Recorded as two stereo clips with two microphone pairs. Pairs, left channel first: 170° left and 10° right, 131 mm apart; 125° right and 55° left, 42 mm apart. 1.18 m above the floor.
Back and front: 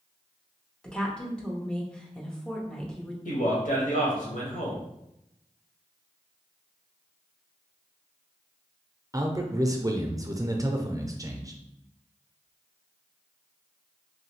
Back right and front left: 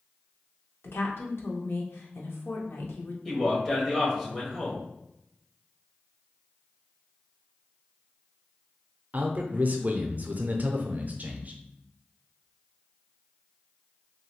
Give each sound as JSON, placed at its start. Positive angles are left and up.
{"t": 0.8, "sound": "a woman speaking", "azimuth_deg": -105, "distance_m": 0.8}
{"t": 3.2, "sound": "a man speaking", "azimuth_deg": 160, "distance_m": 1.3}
{"t": 9.1, "sound": "a man speaking", "azimuth_deg": 35, "distance_m": 0.5}